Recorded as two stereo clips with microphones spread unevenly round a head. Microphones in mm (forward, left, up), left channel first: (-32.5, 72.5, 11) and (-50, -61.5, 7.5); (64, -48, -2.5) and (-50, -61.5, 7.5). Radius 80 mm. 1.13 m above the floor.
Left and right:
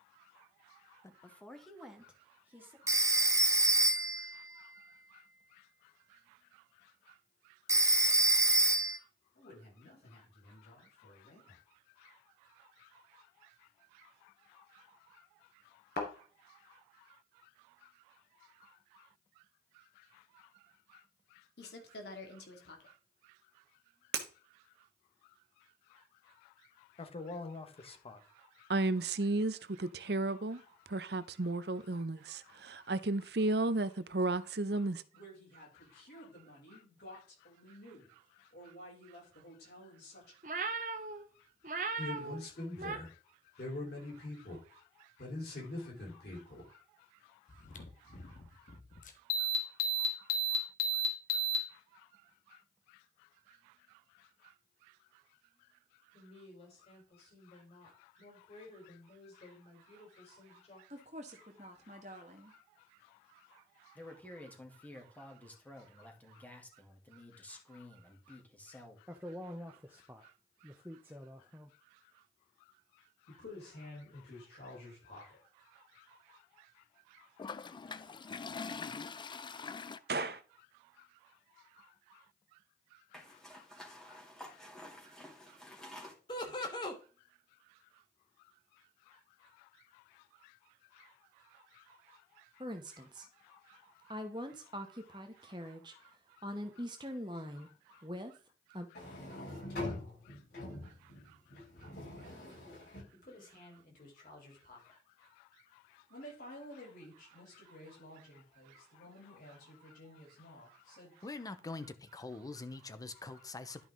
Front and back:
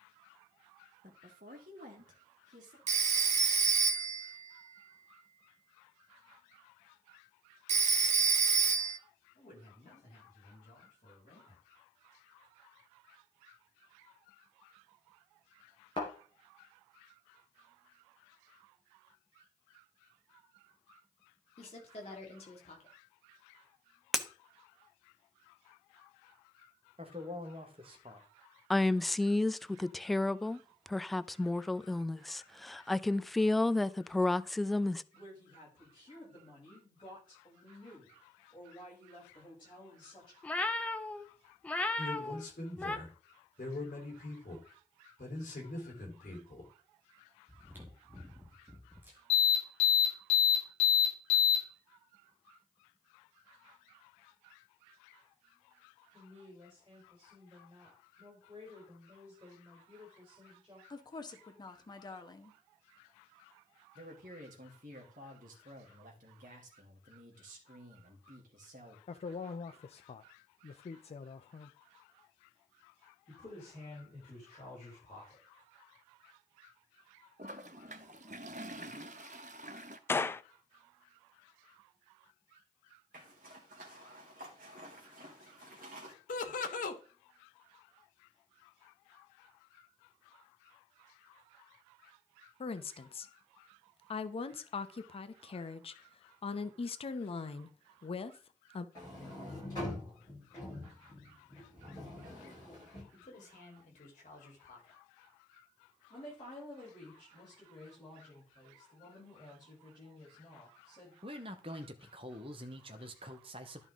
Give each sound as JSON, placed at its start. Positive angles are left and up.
{"t": 1.0, "sound": "a woman speaking", "azimuth_deg": 150, "distance_m": 1.2}
{"t": 2.9, "sound": "a phone ringing", "azimuth_deg": -165, "distance_m": 1.0}
{"t": 9.3, "sound": "a man speaking", "azimuth_deg": 50, "distance_m": 5.5}
{"t": 16.0, "sound": "a thud", "azimuth_deg": 70, "distance_m": 2.5}
{"t": 21.6, "sound": "a woman speaking", "azimuth_deg": 65, "distance_m": 2.0}
{"t": 24.1, "sound": "breaking glass", "azimuth_deg": -85, "distance_m": 1.2}
{"t": 27.0, "sound": "a man speaking", "azimuth_deg": 130, "distance_m": 1.3}
{"t": 28.7, "sound": "a woman speaking", "azimuth_deg": -80, "distance_m": 0.5}
{"t": 35.1, "sound": "a woman speaking", "azimuth_deg": 70, "distance_m": 7.0}
{"t": 40.4, "sound": "a cat meowing", "azimuth_deg": -75, "distance_m": 0.8}
{"t": 42.0, "sound": "a man speaking", "azimuth_deg": 50, "distance_m": 4.0}
{"t": 47.5, "sound": "chewing", "azimuth_deg": 110, "distance_m": 1.3}
{"t": 49.3, "sound": "an alarm", "azimuth_deg": 70, "distance_m": 2.0}
{"t": 56.1, "sound": "a woman speaking", "azimuth_deg": 120, "distance_m": 4.0}
{"t": 60.9, "sound": "a woman speaking", "azimuth_deg": -45, "distance_m": 1.5}
{"t": 64.0, "sound": "a man speaking", "azimuth_deg": 160, "distance_m": 2.5}
{"t": 69.1, "sound": "a man speaking", "azimuth_deg": -20, "distance_m": 0.6}
{"t": 73.3, "sound": "a man speaking", "azimuth_deg": 60, "distance_m": 4.0}
{"t": 77.4, "sound": "a toilet flushing", "azimuth_deg": 140, "distance_m": 0.5}
{"t": 80.1, "sound": "a gunshot", "azimuth_deg": -65, "distance_m": 0.5}
{"t": 83.1, "sound": "a zipper", "azimuth_deg": 170, "distance_m": 2.5}
{"t": 86.3, "sound": "laughter", "azimuth_deg": 15, "distance_m": 1.3}
{"t": 92.6, "sound": "a woman speaking", "azimuth_deg": -30, "distance_m": 0.9}
{"t": 99.0, "sound": "a sliding door", "azimuth_deg": 75, "distance_m": 6.5}
{"t": 103.1, "sound": "a man speaking", "azimuth_deg": 40, "distance_m": 3.5}
{"t": 106.1, "sound": "a woman speaking", "azimuth_deg": 75, "distance_m": 8.0}
{"t": 111.2, "sound": "a man speaking", "azimuth_deg": 140, "distance_m": 0.9}